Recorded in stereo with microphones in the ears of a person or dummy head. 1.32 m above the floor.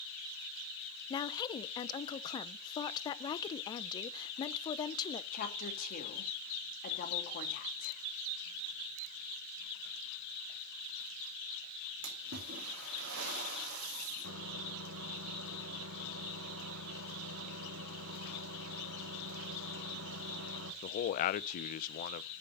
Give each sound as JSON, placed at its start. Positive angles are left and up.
{"t": 1.1, "sound": "a woman speaking", "side_deg": 25, "distance_m": 0.6}
{"t": 5.3, "sound": "a woman speaking", "side_deg": 55, "distance_m": 2.5}
{"t": 12.0, "sound": "a splash", "side_deg": -65, "distance_m": 2.5}
{"t": 14.2, "sound": "a microwave", "side_deg": -80, "distance_m": 1.0}
{"t": 20.8, "sound": "a man speaking", "side_deg": 50, "distance_m": 0.5}